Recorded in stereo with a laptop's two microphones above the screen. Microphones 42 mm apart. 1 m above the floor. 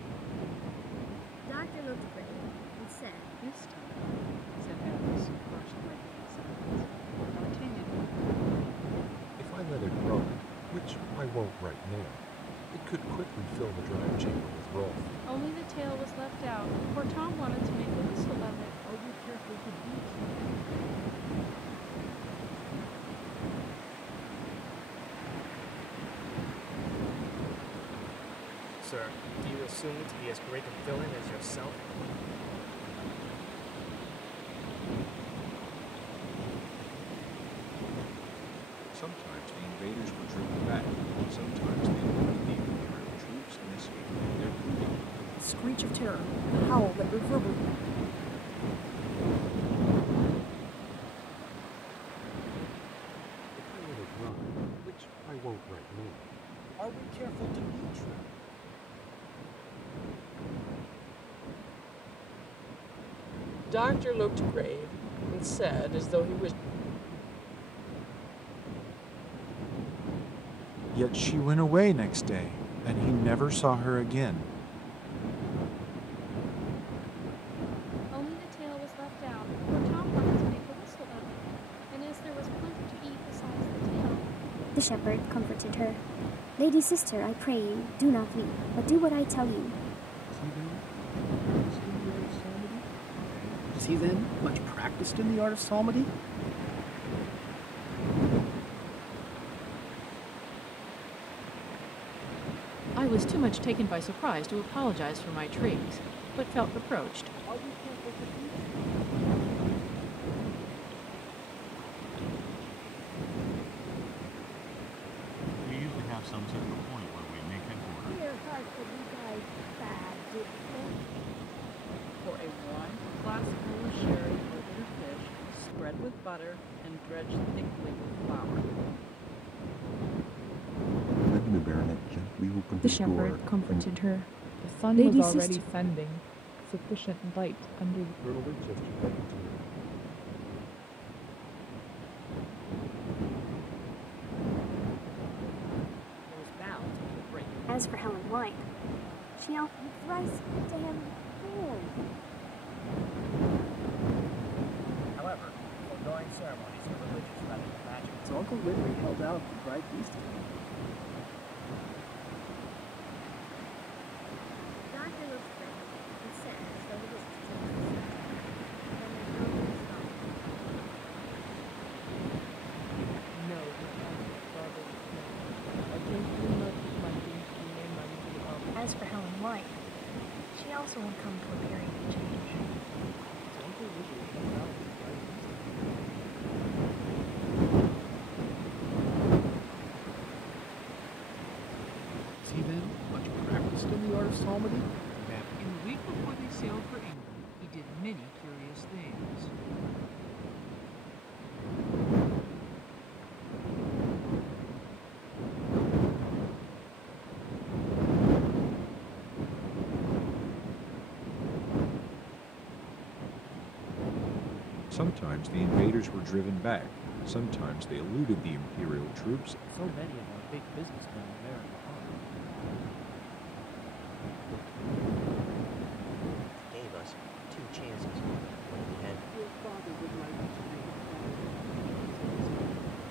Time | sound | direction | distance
1.4 | a woman speaking | 60° left (ahead or behind) | ?
3.3 | a woman speaking | 25° left (ahead or behind) | ?
9.4 | a man speaking | 10° right (ahead or behind) | ?
15.3 | a woman speaking | 10° right (ahead or behind) | ?
18.8 | a man speaking | 25° right (ahead or behind) | ?
28.8 | a man speaking | 15° left (ahead or behind) | ?
38.9 | a man speaking | 10° left (ahead or behind) | ?
45.4 | a woman speaking | 50° left (ahead or behind) | ?
53.6 | a man speaking | 20° left (ahead or behind) | ?
56.8 | a man speaking | 5° left (ahead or behind) | ?
63.7 | a woman speaking | centre (ahead or behind) | ?
70.9 | a man speaking | 15° left (ahead or behind) | ?
78.1 | a woman speaking | 5° right (ahead or behind) | ?
84.8 | a woman speaking | 80° left | ?
90.3 | a man speaking | 15° right (ahead or behind) | ?
93.8 | a man speaking | 60° right (ahead or behind) | ?
103.0 | a woman speaking | 15° left (ahead or behind) | ?
107.5 | a man speaking | 80° left | ?
115.6 | a man speaking | 5° right (ahead or behind) | ?
118.1 | a woman speaking | 45° right (ahead or behind) | ?
122.2 | a woman speaking | 40° left (ahead or behind) | ?
131.3 | a man speaking | centre (ahead or behind) | ?
132.8 | a woman speaking | 45° right (ahead or behind) | ?
134.6 | a woman speaking | 40° left (ahead or behind) | ?
138.2 | a man speaking | 70° right (ahead or behind) | ?
146.3 | a man speaking | 35° left (ahead or behind) | ?
147.7 | a woman speaking | 55° left (ahead or behind) | ?
149.8 | a woman speaking | 75° left (ahead or behind) | ?
155.2 | a man speaking | 55° left (ahead or behind) | ?
158.2 | a man speaking | 70° left (ahead or behind) | ?
164.9 | a woman speaking | 60° left (ahead or behind) | ?
173.3 | a woman speaking | 55° left (ahead or behind) | ?
178.8 | a woman speaking | 35° right (ahead or behind) | ?
183.5 | a man speaking | 30° right (ahead or behind) | ?
192.4 | a man speaking | 35° left (ahead or behind) | ?
195.6 | a woman speaking | 20° left (ahead or behind) | ?
214.9 | a man speaking | 5° left (ahead or behind) | ?
219.7 | a man speaking | 45° left (ahead or behind) | ?
226.6 | a man speaking | 15° right (ahead or behind) | ?
229.3 | a woman speaking | 35° right (ahead or behind) | ?